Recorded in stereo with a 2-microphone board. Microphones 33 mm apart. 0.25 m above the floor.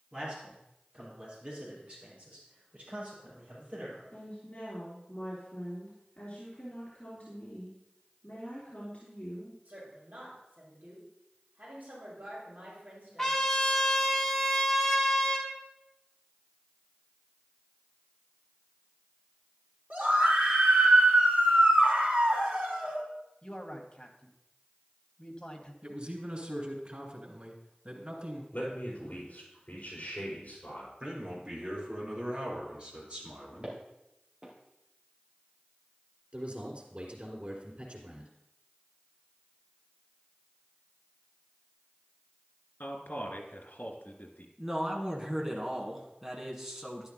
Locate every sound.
0.1 s a man speaking: 25° right (ahead or behind), 4 m; by 4.1 s 50° right (ahead or behind), 7 m
4.1 s a woman speaking: 40° left (ahead or behind), 3.5 m
9.7 s a woman speaking: 55° right (ahead or behind), 6 m
13.2 s a trumpet: 10° left (ahead or behind), 2 m
19.9 s a scream: 65° right (ahead or behind), 5 m
23.4 s a man speaking: 25° left (ahead or behind), 1.4 m
25.8 s a man speaking: 40° right (ahead or behind), 2.5 m
28.5 s a man speaking: 45° left (ahead or behind), 5.5 m
31.0 s a man speaking: 35° right (ahead or behind), 4.5 m
33.6 s footsteps: 35° right (ahead or behind), 4 m
36.3 s a man speaking: 40° right (ahead or behind), 3.5 m
42.8 s a man speaking: 70° left (ahead or behind), 3 m
44.6 s a man speaking: 15° right (ahead or behind), 2 m